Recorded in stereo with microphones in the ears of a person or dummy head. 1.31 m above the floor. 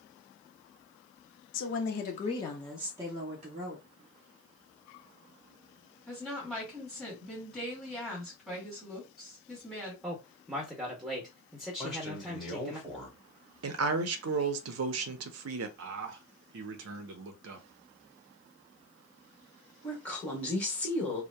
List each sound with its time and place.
1.5 s a woman speaking: 65° left (ahead or behind), 0.8 m; by 3.8 s 45° right (ahead or behind), 1.0 m
6.1 s a woman speaking: 5° left (ahead or behind), 1.8 m
10.0 s a man speaking: centre (ahead or behind), 0.7 m
11.8 s a man speaking: 5° right (ahead or behind), 1.6 m
13.6 s a woman speaking: 75° right (ahead or behind), 0.5 m
15.8 s a man speaking: 65° right (ahead or behind), 0.5 m
19.8 s a woman speaking: 10° left (ahead or behind), 1.2 m